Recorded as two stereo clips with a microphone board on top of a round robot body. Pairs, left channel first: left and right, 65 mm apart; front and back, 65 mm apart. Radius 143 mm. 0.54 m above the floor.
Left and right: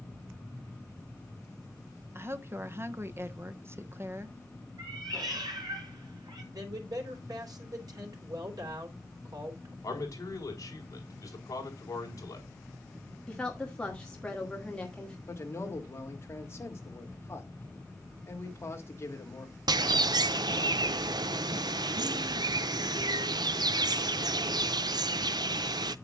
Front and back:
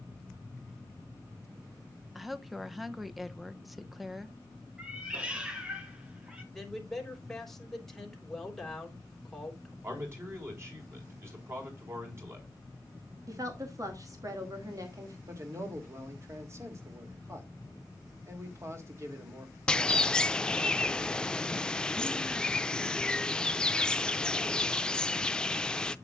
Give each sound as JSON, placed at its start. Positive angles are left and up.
{"t": 2.1, "sound": "a woman speaking", "azimuth_deg": -95, "distance_m": 1.2}
{"t": 4.8, "sound": "a cat meowing", "azimuth_deg": -105, "distance_m": 3.0}
{"t": 6.5, "sound": "a man speaking", "azimuth_deg": -85, "distance_m": 3.5}
{"t": 9.8, "sound": "a man speaking", "azimuth_deg": 130, "distance_m": 5.0}
{"t": 13.3, "sound": "a woman speaking", "azimuth_deg": 165, "distance_m": 2.0}
{"t": 15.3, "sound": "a man speaking", "azimuth_deg": 140, "distance_m": 2.5}
{"t": 19.7, "sound": "a bird", "azimuth_deg": -80, "distance_m": 0.6}